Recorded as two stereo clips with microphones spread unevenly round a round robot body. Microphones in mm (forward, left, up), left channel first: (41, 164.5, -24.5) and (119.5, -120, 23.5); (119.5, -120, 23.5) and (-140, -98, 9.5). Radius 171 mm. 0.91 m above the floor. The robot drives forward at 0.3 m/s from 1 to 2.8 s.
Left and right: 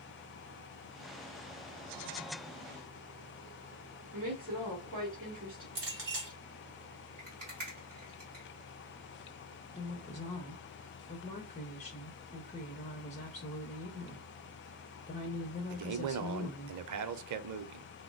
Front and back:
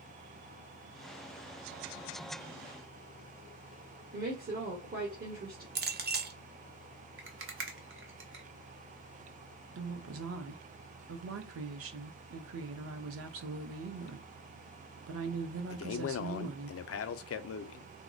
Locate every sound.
4.1 s a woman speaking: 130° right, 1.3 m
5.8 s a clink: 135° right, 0.7 m
7.2 s a rattle: 140° right, 0.9 m
9.8 s a woman speaking: 160° left, 0.5 m
15.7 s a man speaking: 40° right, 0.5 m